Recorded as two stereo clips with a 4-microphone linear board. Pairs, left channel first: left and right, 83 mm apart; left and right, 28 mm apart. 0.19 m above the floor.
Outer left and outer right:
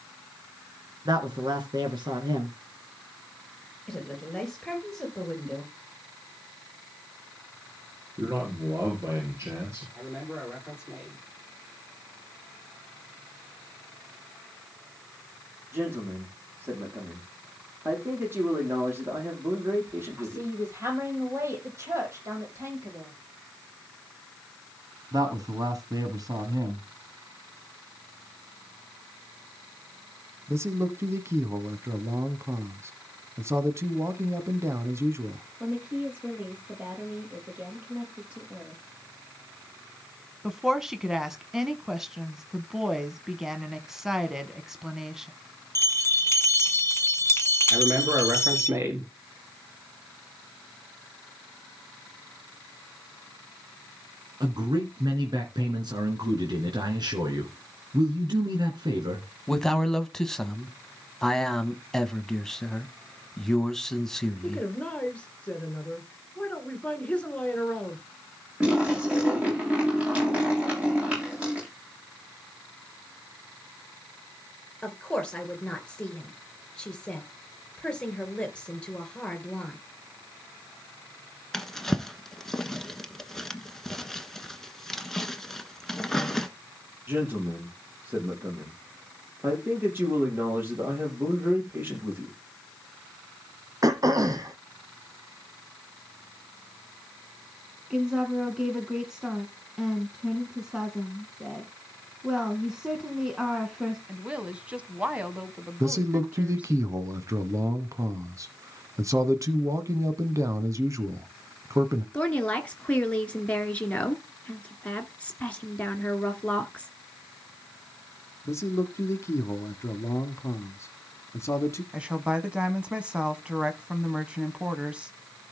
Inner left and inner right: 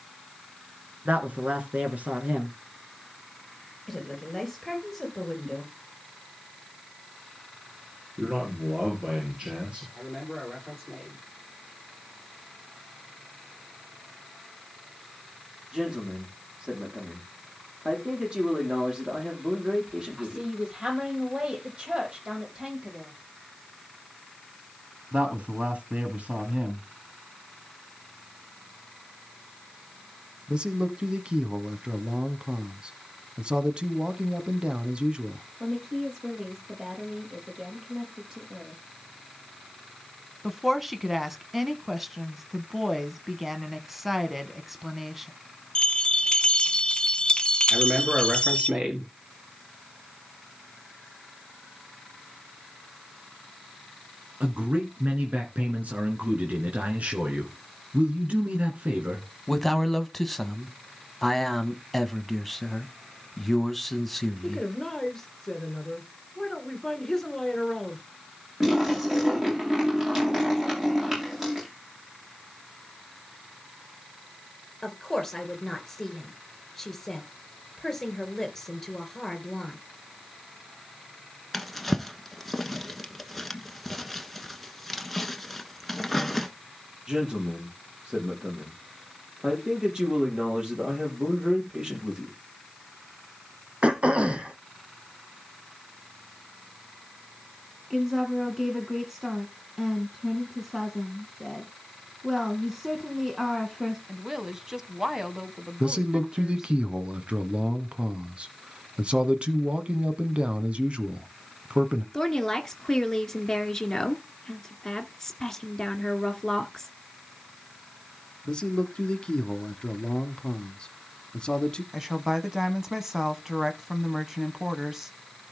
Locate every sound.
1.1 s a woman speaking: 60° right (ahead or behind), 3 m
3.9 s a woman speaking: 5° left (ahead or behind), 4.5 m
8.2 s a man speaking: 35° right (ahead or behind), 5 m
9.9 s a man speaking: 10° right (ahead or behind), 7.5 m
15.7 s a man speaking: 30° right (ahead or behind), 7 m
20.2 s a woman speaking: 35° right (ahead or behind), 7 m
25.1 s a woman speaking: 50° right (ahead or behind), 5.5 m
30.5 s a man speaking: 35° right (ahead or behind), 1.2 m
35.6 s a woman speaking: 20° right (ahead or behind), 6 m
40.4 s a woman speaking: 5° right (ahead or behind), 1.3 m
45.8 s a bell: 30° left (ahead or behind), 0.9 m
47.7 s a man speaking: 35° right (ahead or behind), 4.5 m
54.4 s a man speaking: 55° right (ahead or behind), 2 m
59.5 s a man speaking: 5° left (ahead or behind), 1.2 m
64.4 s a woman speaking: 15° left (ahead or behind), 2.5 m
68.6 s a splash: 15° right (ahead or behind), 9.5 m
74.8 s a woman speaking: 10° left (ahead or behind), 3.5 m
81.5 s a drawer: 5° left (ahead or behind), 1.4 m
87.1 s a man speaking: 25° right (ahead or behind), 5 m
93.8 s throat clearing: 45° right (ahead or behind), 1.2 m
97.9 s a woman speaking: 10° right (ahead or behind), 1.7 m
104.1 s a woman speaking: 15° right (ahead or behind), 1.4 m
105.8 s a man speaking: 40° right (ahead or behind), 1.3 m
112.1 s a woman speaking: 15° left (ahead or behind), 2 m
118.5 s a man speaking: 35° left (ahead or behind), 1.4 m
121.9 s a woman speaking: 15° right (ahead or behind), 1.0 m